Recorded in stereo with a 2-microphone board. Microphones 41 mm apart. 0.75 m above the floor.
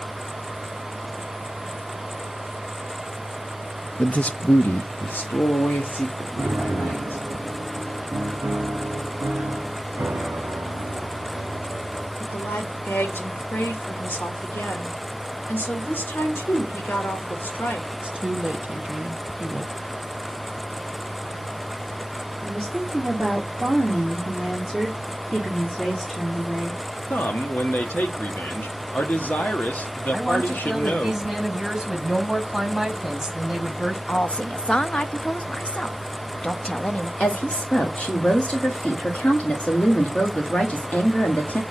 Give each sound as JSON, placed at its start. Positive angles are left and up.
{"t": 4.0, "sound": "a man speaking", "side_deg": 25, "distance_m": 0.6}
{"t": 6.4, "sound": "a piano", "side_deg": -65, "distance_m": 1.0}
{"t": 12.2, "sound": "a woman speaking", "side_deg": 60, "distance_m": 2.0}
{"t": 17.9, "sound": "a woman speaking", "side_deg": -25, "distance_m": 1.0}
{"t": 22.4, "sound": "a woman speaking", "side_deg": 15, "distance_m": 1.9}
{"t": 27.1, "sound": "a man speaking", "side_deg": 50, "distance_m": 1.1}
{"t": 30.1, "sound": "a woman speaking", "side_deg": 0, "distance_m": 5.0}
{"t": 34.1, "sound": "a woman speaking", "side_deg": 20, "distance_m": 0.6}
{"t": 37.2, "sound": "a woman speaking", "side_deg": 35, "distance_m": 1.5}